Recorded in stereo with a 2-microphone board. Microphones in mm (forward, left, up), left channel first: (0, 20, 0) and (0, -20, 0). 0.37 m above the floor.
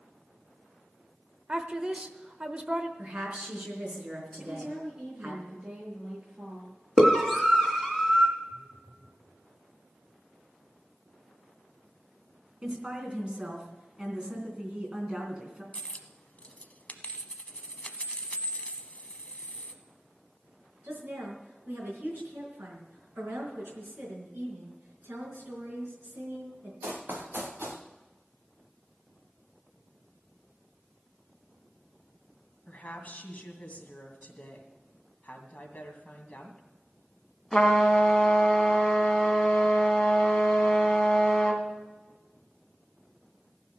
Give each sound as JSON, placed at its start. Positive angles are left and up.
{"t": 1.5, "sound": "a woman speaking", "side_deg": -25, "distance_m": 1.0}
{"t": 3.0, "sound": "a woman speaking", "side_deg": -40, "distance_m": 4.5}
{"t": 4.4, "sound": "a woman speaking", "side_deg": -30, "distance_m": 6.0}
{"t": 7.0, "sound": "a scream", "side_deg": -15, "distance_m": 3.5}
{"t": 8.5, "sound": "a phone buzzing", "side_deg": -20, "distance_m": 7.0}
{"t": 12.6, "sound": "a woman speaking", "side_deg": -25, "distance_m": 3.0}
{"t": 15.7, "sound": "a dropped coin", "side_deg": 40, "distance_m": 0.9}
{"t": 20.8, "sound": "a woman speaking", "side_deg": -60, "distance_m": 4.5}
{"t": 26.8, "sound": "running footsteps", "side_deg": -60, "distance_m": 3.0}
{"t": 32.7, "sound": "a woman speaking", "side_deg": 35, "distance_m": 2.5}
{"t": 37.5, "sound": "a trumpet", "side_deg": 20, "distance_m": 1.7}